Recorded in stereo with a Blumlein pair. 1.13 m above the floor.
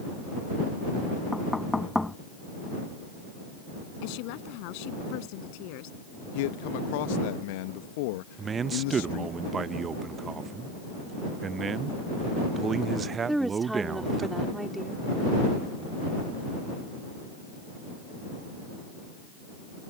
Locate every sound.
1.3 s knocking: 5° left
4.0 s a woman speaking: 45° left
6.3 s a man speaking: 50° left
8.4 s a man speaking: 20° right
13.3 s a woman speaking: 5° right